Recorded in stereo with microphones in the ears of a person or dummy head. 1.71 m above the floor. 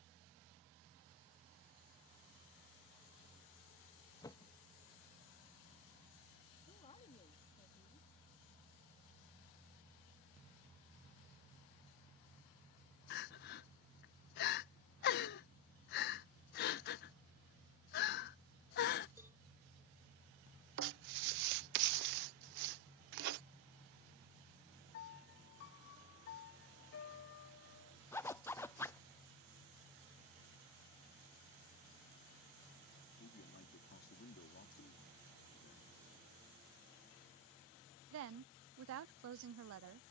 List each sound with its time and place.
4.2 s a whoosh: 20° left (ahead or behind)
6.7 s a woman speaking: 35° left (ahead or behind)
13.1 s crying: 55° left (ahead or behind)
19.2 s a cowbell: 10° right (ahead or behind)
20.8 s writing: 55° right (ahead or behind)
24.9 s a piano: 60° left (ahead or behind)
28.1 s a zipper: 15° left (ahead or behind)
33.2 s a man speaking: 55° left (ahead or behind)
38.1 s a woman speaking: 70° right (ahead or behind)